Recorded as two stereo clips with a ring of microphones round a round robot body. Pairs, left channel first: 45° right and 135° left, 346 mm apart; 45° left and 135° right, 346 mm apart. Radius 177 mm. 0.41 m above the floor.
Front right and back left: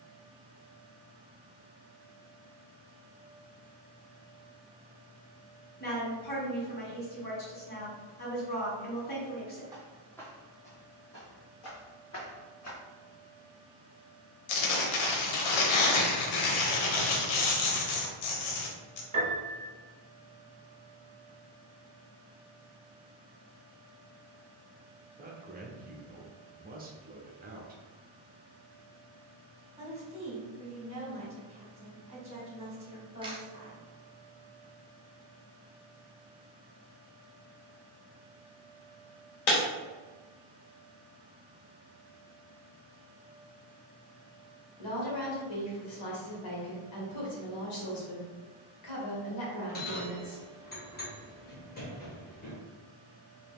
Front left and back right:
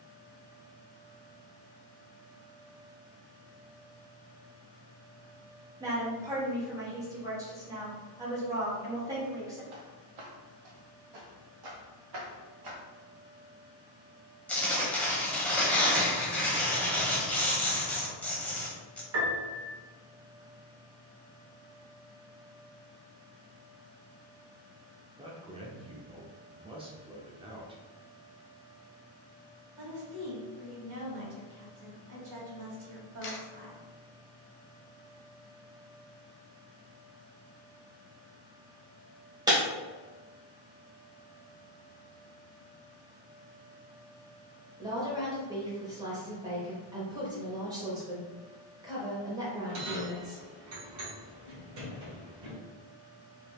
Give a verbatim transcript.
Madam, pardon me for my hasty words just now. I was wrong, and will thankfully accept. That granny, you know, must have let it out. Augustine, for you know, my dear captain, a judge must hear both sides. Lard a round of beef with slices of bacon and put in a large saucepan. Cover and let brown a few minutes.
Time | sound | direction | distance
5.8 | a woman speaking | 65° right | 1.4 m
9.7 | footsteps | 145° right | 0.9 m
14.5 | tearing paper | 40° right | 0.8 m
19.1 | a piano | 155° right | 1.2 m
25.2 | a man speaking | 165° left | 0.8 m
29.8 | a woman speaking | 155° right | 1.8 m
33.2 | a camera shutter | 70° left | 0.9 m
39.5 | breaking glass | 55° right | 1.2 m
44.8 | a woman speaking | 55° right | 1.4 m
49.7 | a bell | 105° right | 1.4 m